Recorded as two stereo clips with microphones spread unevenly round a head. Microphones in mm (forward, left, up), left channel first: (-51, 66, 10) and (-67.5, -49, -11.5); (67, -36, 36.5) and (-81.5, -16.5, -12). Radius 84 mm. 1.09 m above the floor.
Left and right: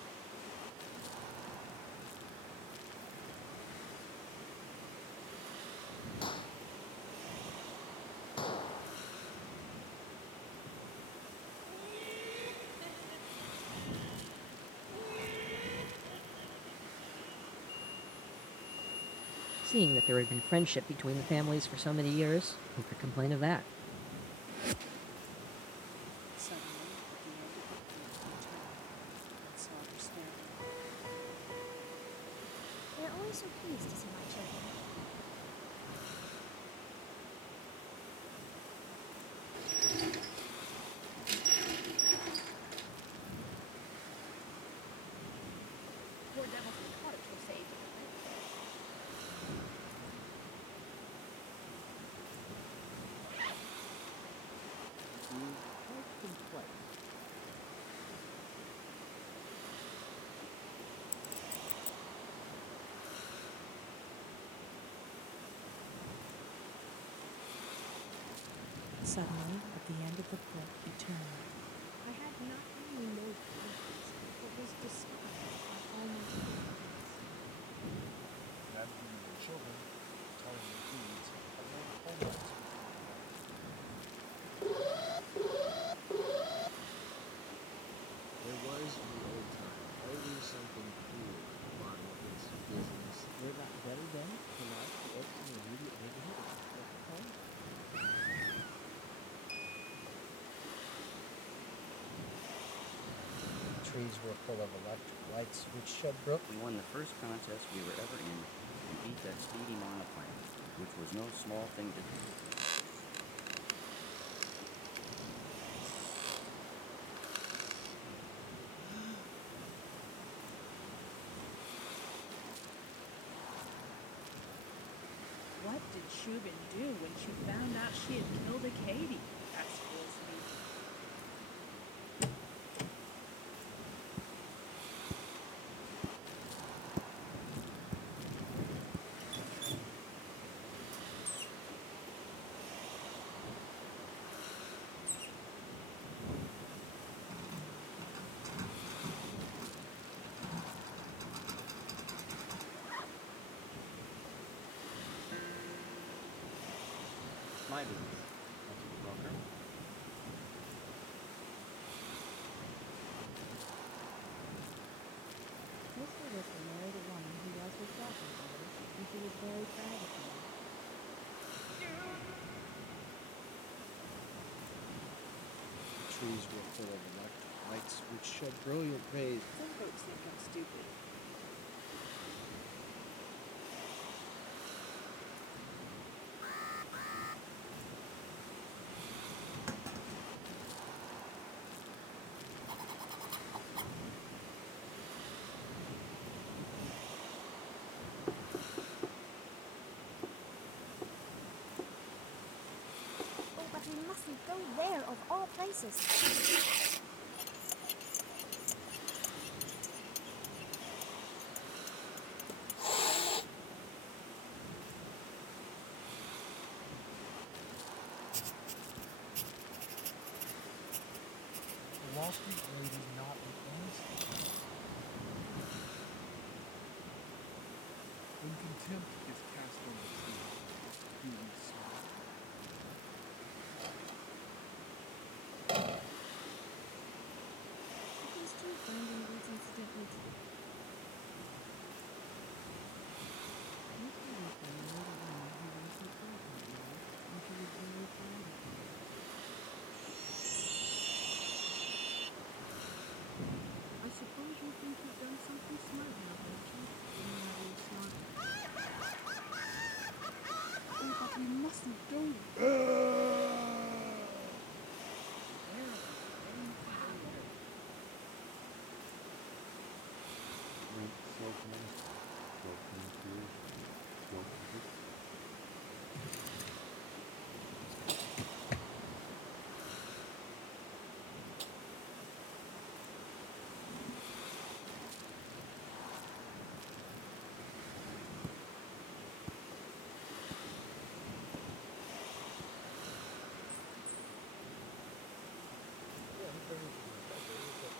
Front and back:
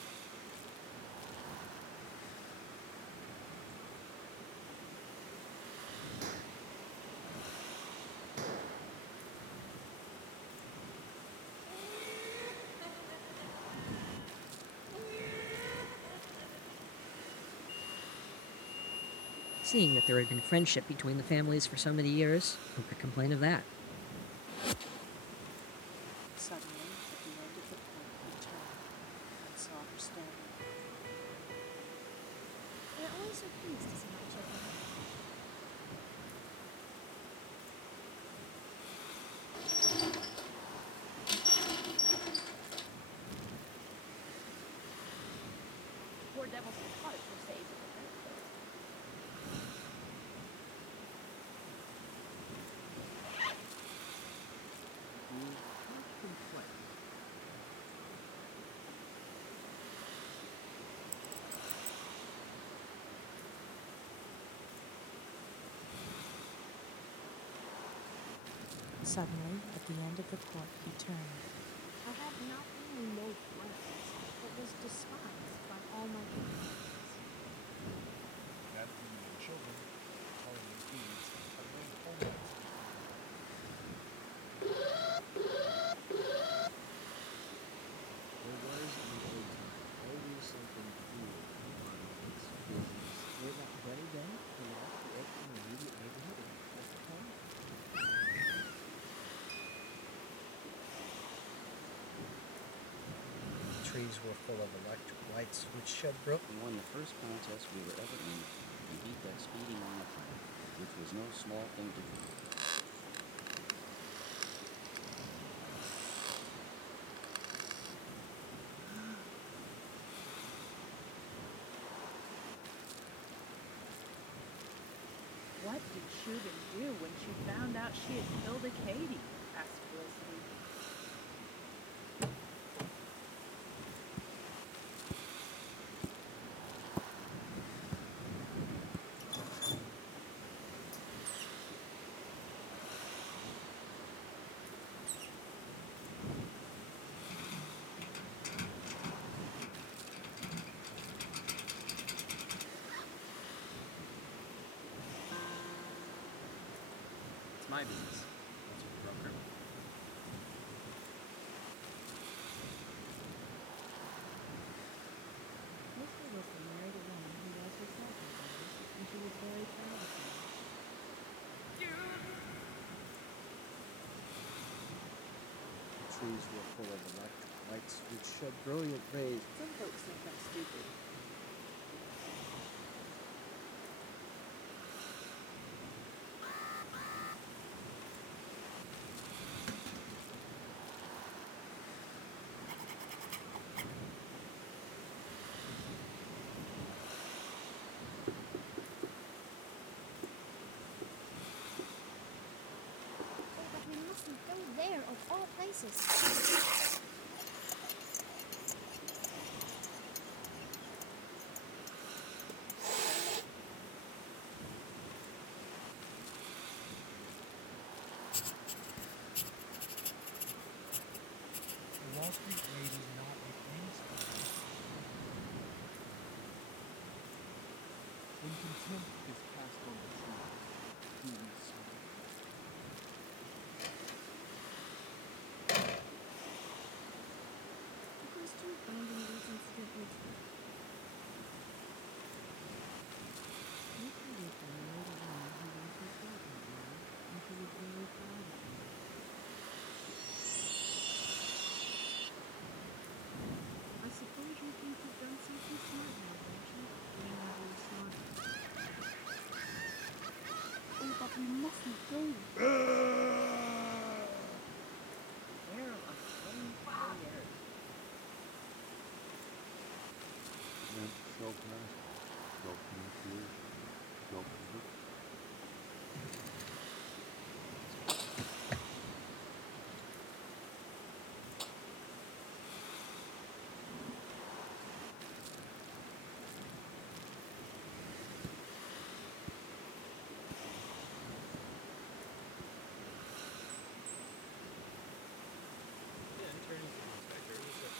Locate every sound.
6.2 s a gunshot: 125° left
11.7 s laughter: 115° right
17.7 s an explosion: 30° left
19.6 s a man speaking: 25° right
24.5 s a whoosh: 65° right
26.4 s a woman speaking: 75° right
30.6 s a piano: 160° right
33.0 s a woman speaking: 140° left
39.5 s dishes clattering: 65° right
46.3 s a woman speaking: 85° left
53.2 s a zipper: 65° right
55.3 s a man speaking: 15° left
61.1 s a clink: 110° left
69.0 s a woman speaking: 80° right
72.0 s a woman speaking: 75° right
78.7 s a man speaking: 145° right
82.2 s a door slam: 30° left
84.6 s an alarm: 15° left
88.4 s a man speaking: 155° right
93.4 s a man speaking: 120° left
97.9 s a baby crying: 50° right
99.5 s a clink: straight behind
103.7 s a man speaking: 20° left
106.5 s a man speaking: 160° left
112.2 s a squeak: 120° right
118.8 s a gasp: 90° left
125.6 s a woman speaking: 90° left
132.2 s a door slam: 95° left
134.2 s footsteps: 25° right; by 139.1 s 110° right
139.2 s dripping: 65° right
141.2 s a bird: 150° left
147.3 s a rattle: 25° right
152.8 s a zipper: 155° left
155.3 s a guitar: 60° right
157.6 s a man speaking: 15° right
165.9 s a woman speaking: 165° right
171.8 s singing: 15° right
176.0 s a man speaking: 75° left
179.6 s a woman speaking: 85° left
186.4 s an alarm: 50° left
189.7 s a clunk: 170° right
192.7 s a zipper: 150° right
198.3 s knocking: 170° left
203.6 s a woman speaking: 165° right
205.9 s tearing paper: 110° right
207.3 s cutlery clinking: 55° left
212.5 s a hiss: 125° left
218.3 s writing: 70° right
222.0 s a man speaking: 125° left
224.2 s cutlery clinking: straight behind
228.4 s a man speaking: 55° left
233.8 s a door slam: 35° right
238.2 s a woman speaking: 105° left
244.0 s a woman speaking: 85° left
249.9 s a chime: 130° right
254.0 s a woman speaking: 140° right
258.4 s laughter: 150° left
261.0 s a woman speaking: 75° left
262.6 s a shout: 55° right
265.5 s a man speaking: 90° right
266.9 s a shout: 80° right
270.8 s a man speaking: 110° right
276.1 s a drawer: 75° left
278.1 s breaking glass: 80° right
283.7 s a drawer: 110° left
288.4 s footsteps: 175° right; by 292.7 s 160° right
293.7 s a bell: 160° left
296.4 s a man speaking: 25° right